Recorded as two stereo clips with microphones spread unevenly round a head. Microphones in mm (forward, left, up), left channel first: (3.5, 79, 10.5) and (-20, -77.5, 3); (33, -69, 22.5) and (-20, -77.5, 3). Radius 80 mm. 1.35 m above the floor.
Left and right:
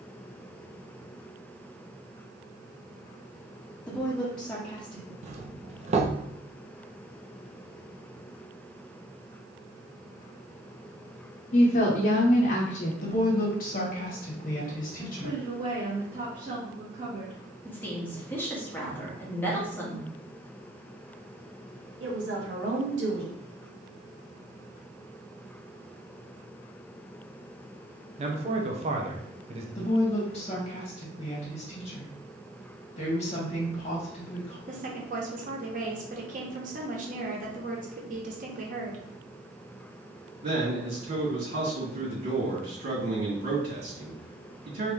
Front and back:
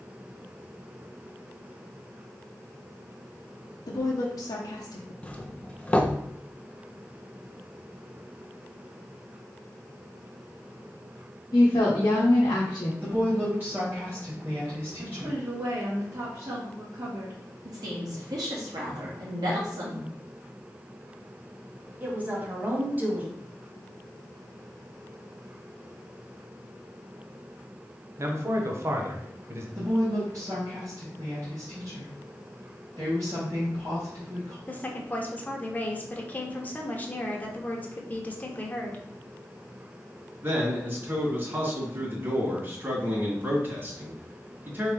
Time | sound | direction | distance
3.9 | a woman speaking | 5° right | 0.7 m
5.2 | a doorbell | 70° right | 0.7 m
11.5 | a woman speaking | 40° left | 0.8 m
13.0 | a woman speaking | 120° left | 1.6 m
15.0 | a woman speaking | 150° right | 1.5 m
17.6 | a woman speaking | 160° left | 1.6 m
22.0 | a woman speaking | 110° right | 1.8 m
28.2 | a man speaking | 150° right | 0.9 m
29.8 | a woman speaking | 140° left | 1.7 m
34.7 | a woman speaking | 60° right | 1.1 m
40.4 | a man speaking | 125° right | 2.5 m